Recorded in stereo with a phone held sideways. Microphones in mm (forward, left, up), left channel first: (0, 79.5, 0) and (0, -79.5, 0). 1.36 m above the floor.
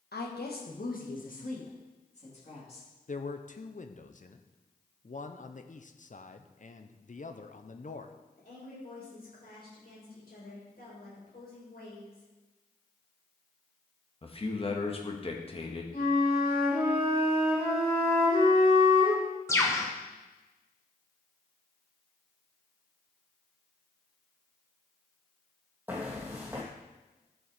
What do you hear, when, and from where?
0.1 s a woman speaking: 85° left, 1.3 m; by 2.9 s 40° left (ahead or behind), 3 m
3.1 s a man speaking: 55° left (ahead or behind), 0.7 m
8.4 s a woman speaking: 75° left (ahead or behind), 4.5 m
14.2 s a man speaking: 35° left (ahead or behind), 1.3 m
15.9 s a flute: 75° left (ahead or behind), 3.5 m
19.5 s a bird: 15° left (ahead or behind), 1.1 m
25.9 s footsteps: 10° right (ahead or behind), 2.5 m